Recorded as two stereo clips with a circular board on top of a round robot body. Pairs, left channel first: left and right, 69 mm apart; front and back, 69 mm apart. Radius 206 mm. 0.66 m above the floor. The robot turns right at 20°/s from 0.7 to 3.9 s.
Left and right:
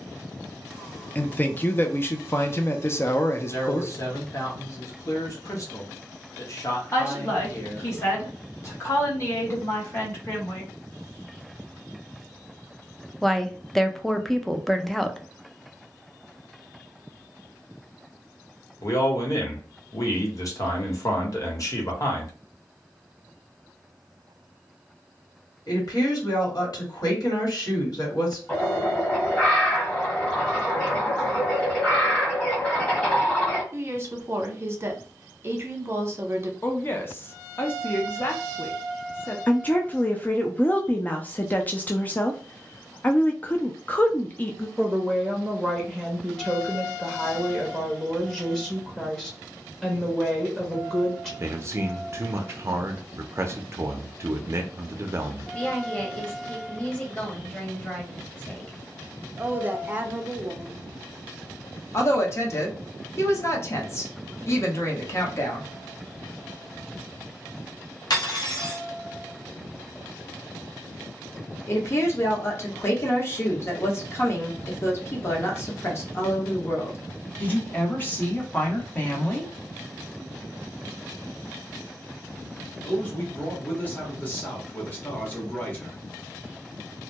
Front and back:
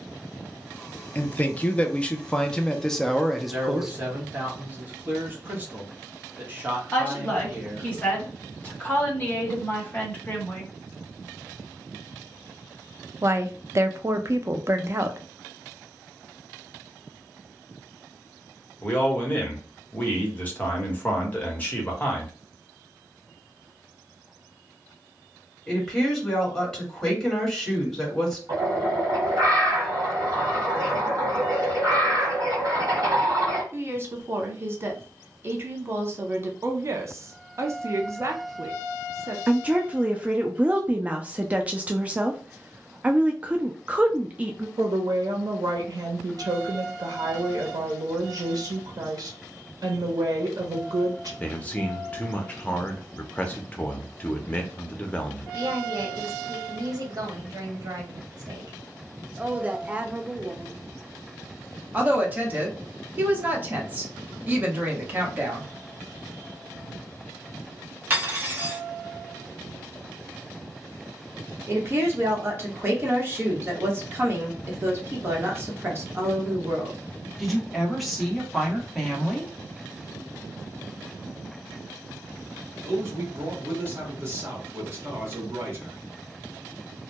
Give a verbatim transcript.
And think you that we should find him at this hour at his there post? There were seven fountains as clear as crystal that shot high I should like, in the air. He said, to call in the aid of my friend Grimwig. Why, they're poor people burnt out. We all went in. We, this time, in front, and she behind. It appears we all ought to quake in our shoes at what's... Two years before his death, Adrian Bolsover did... Oh yes, I see exactly. Said... I'm dreadfully afraid it will be Mouse, said Duchess to herself. I really couldn't, couldn't eat... For the way on the right hand betokeneth the highway of our Lord Jesus Christ, and the way of a good... They have seen too much hard, repressive toil to admit of the development. The idea is to keep the music going during the driving stage. Oh, that admirable woman. Although attentive, he was not tense, even during the countdown. It appears we all ought to quake in our shoes at what's coming if those people are not suppressed all over the world. Did you ever see a finer family? Those we brought with us out of the south where the stars are brighter.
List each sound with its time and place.
1.1 s a man speaking: 45° left, 0.6 m; by 3.9 s 100° left, 0.6 m
3.5 s a man speaking: 110° left, 1.1 m; by 7.9 s 120° left, 1.1 m
6.9 s a woman speaking: 60° left, 1.4 m
13.2 s a woman speaking: 175° left, 0.6 m
18.8 s a man speaking: 60° left, 1.1 m
25.7 s a woman speaking: 85° left, 1.4 m
28.5 s a bird: 155° left, 1.4 m
33.7 s a woman speaking: 135° right, 0.8 m
36.6 s a woman speaking: 140° left, 0.6 m
39.5 s a woman speaking: 130° left, 0.6 m
44.8 s a woman speaking: 175° left, 0.8 m
51.4 s a man speaking: 60° right, 0.6 m
55.5 s a woman speaking: 160° left, 1.1 m
59.4 s a woman speaking: 125° right, 0.6 m
61.9 s a woman speaking: 125° left, 1.1 m
68.1 s cutlery clinking: 120° left, 0.8 m
71.7 s a woman speaking: 130° left, 1.1 m
77.4 s a woman speaking: 90° left, 1.1 m
82.8 s a man speaking: 145° left, 1.3 m